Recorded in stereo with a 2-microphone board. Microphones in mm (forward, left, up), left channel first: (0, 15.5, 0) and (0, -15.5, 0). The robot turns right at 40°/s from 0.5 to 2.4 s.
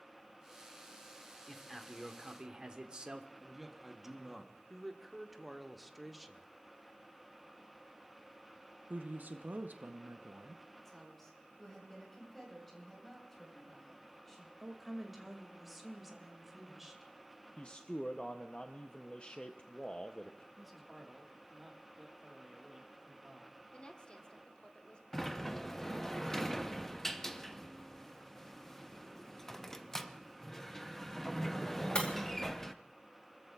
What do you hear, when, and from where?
1.5 s a man speaking: 170° left, 1.0 m; by 3.3 s 155° right, 1.0 m
3.4 s a man speaking: 5° right (ahead or behind), 0.9 m
4.7 s a man speaking: centre (ahead or behind), 0.8 m
8.9 s a woman speaking: 60° right (ahead or behind), 0.7 m
10.8 s a woman speaking: 10° left (ahead or behind), 4 m
14.6 s a woman speaking: 5° right (ahead or behind), 2 m
17.6 s a man speaking: 35° left (ahead or behind), 0.6 m
20.6 s a man speaking: centre (ahead or behind), 1.6 m
23.7 s a woman speaking: 30° left (ahead or behind), 1.1 m
25.1 s a sliding door: 10° left (ahead or behind), 0.6 m
31.9 s breaking glass: 35° left (ahead or behind), 2 m